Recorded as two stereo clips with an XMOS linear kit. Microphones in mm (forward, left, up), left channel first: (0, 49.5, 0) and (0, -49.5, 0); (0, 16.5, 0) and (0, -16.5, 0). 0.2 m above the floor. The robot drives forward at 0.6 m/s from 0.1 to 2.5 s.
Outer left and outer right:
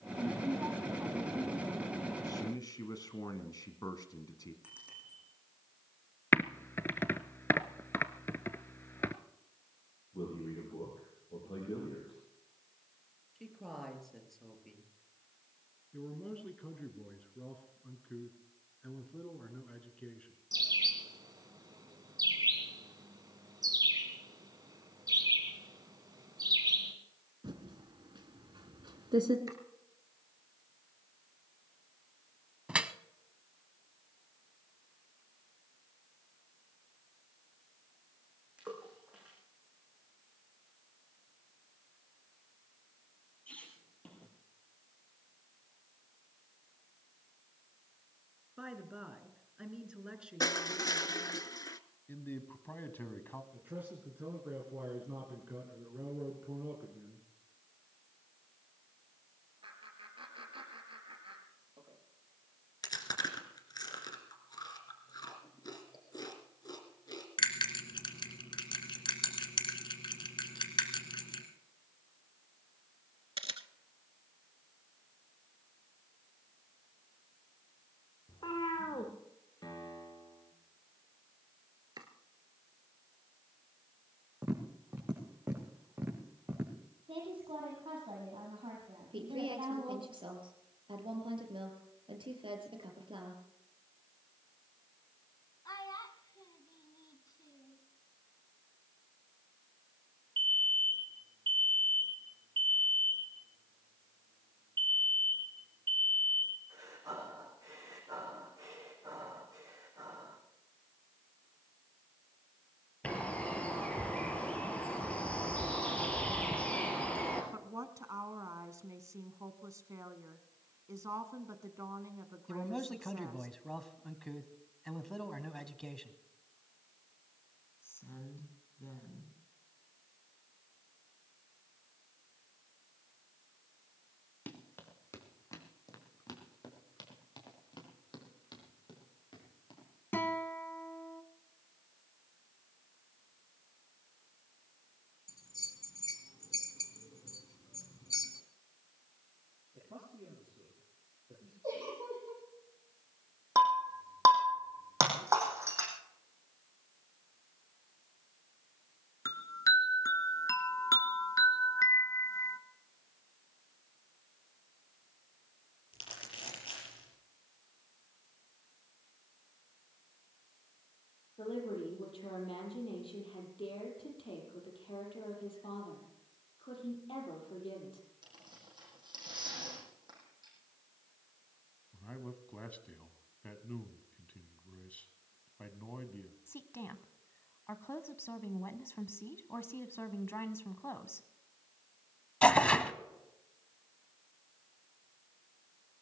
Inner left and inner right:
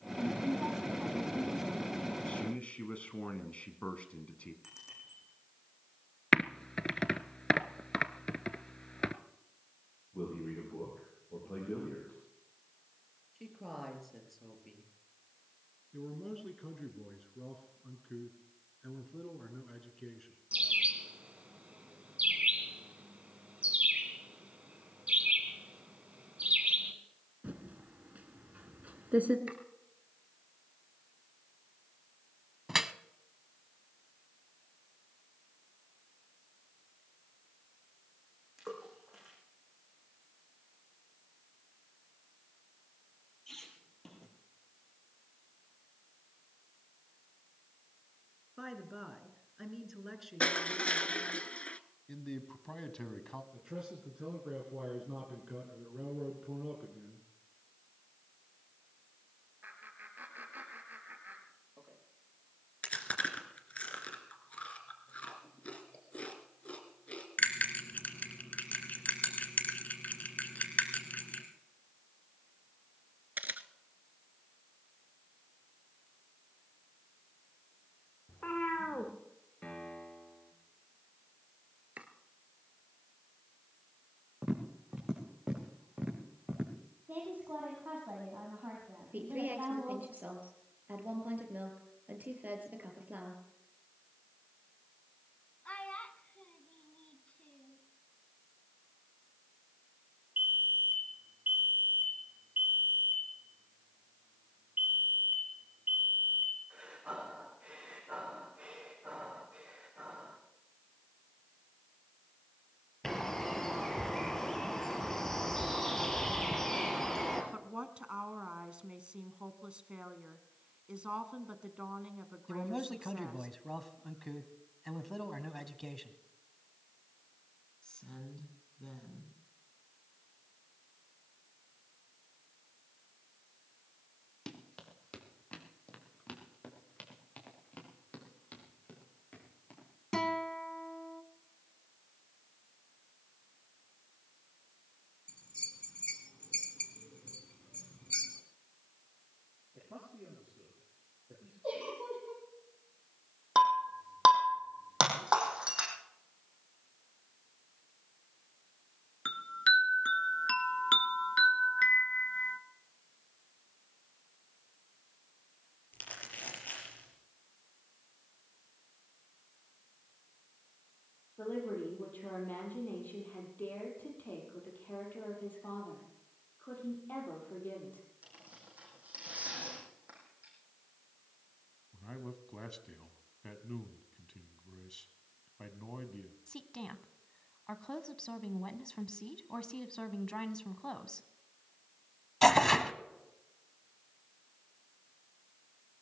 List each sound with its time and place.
0.2 s a woman speaking: 25° right (ahead or behind), 1.4 m; by 2.1 s 15° right (ahead or behind), 2 m
2.2 s a man speaking: 45° left (ahead or behind), 1.3 m
4.6 s a bicycle bell: 15° right (ahead or behind), 7.5 m
6.3 s typing on a keyboard: 25° left (ahead or behind), 0.6 m
10.1 s a man speaking: 70° left (ahead or behind), 5 m
13.3 s a man speaking: centre (ahead or behind), 4 m
15.9 s a man speaking: 15° left (ahead or behind), 1.9 m
20.5 s a bird: 45° right (ahead or behind), 2 m
27.4 s typing on a keyboard: 55° right (ahead or behind), 1.2 m
29.5 s chopping: 45° right (ahead or behind), 1.8 m
32.7 s dripping: 10° right (ahead or behind), 0.6 m
38.6 s a splash: 15° right (ahead or behind), 7.5 m
43.5 s a squeak: 15° left (ahead or behind), 3.5 m
48.6 s a woman speaking: 10° right (ahead or behind), 2 m
50.4 s crushing: 45° left (ahead or behind), 0.7 m
52.1 s a man speaking: 25° left (ahead or behind), 1.4 m
53.5 s a man speaking: 20° right (ahead or behind), 2.5 m
59.6 s laughter: 70° right (ahead or behind), 4.5 m
62.8 s chewing: 45° left (ahead or behind), 2 m
67.4 s a bell: 60° left (ahead or behind), 1.8 m
73.4 s a camera shutter: 75° right (ahead or behind), 0.8 m
78.3 s a cat meowing: 55° left (ahead or behind), 3.5 m
79.6 s a piano: 45° left (ahead or behind), 3.5 m
82.0 s chopping: 50° right (ahead or behind), 1.6 m
84.4 s tapping: 25° right (ahead or behind), 4 m
87.1 s a woman speaking: 70° right (ahead or behind), 6.5 m
89.1 s a woman speaking: 65° right (ahead or behind), 4.5 m
95.7 s a child speaking: 45° left (ahead or behind), 1.6 m
100.4 s a fire alarm: 60° right (ahead or behind), 4.5 m
106.7 s breathing: 35° right (ahead or behind), 5.5 m
113.0 s a bird: 15° left (ahead or behind), 3.5 m
117.5 s a woman speaking: 35° right (ahead or behind), 1.5 m
122.5 s a man speaking: 5° left (ahead or behind), 1.3 m
127.8 s a woman speaking: 25° left (ahead or behind), 2.5 m
134.5 s running footsteps: 20° left (ahead or behind), 2.5 m; by 139.9 s 60° left (ahead or behind), 6 m
140.1 s a guitar: 25° left (ahead or behind), 1.1 m
145.3 s a bell: 45° left (ahead or behind), 1.5 m
149.7 s a man speaking: 45° right (ahead or behind), 7 m
151.6 s a giggle: 35° right (ahead or behind), 7.5 m
153.6 s breaking glass: 30° right (ahead or behind), 3.5 m
159.2 s a chime: 35° left (ahead or behind), 1.0 m
165.9 s crumpling: 75° left (ahead or behind), 5.5 m
171.4 s a woman speaking: 75° left (ahead or behind), 6.5 m
178.2 s tearing paper: 55° right (ahead or behind), 6.5 m
181.9 s a man speaking: 15° left (ahead or behind), 1.3 m
186.5 s a woman speaking: 25° left (ahead or behind), 1.0 m
192.4 s tearing paper: 15° left (ahead or behind), 0.8 m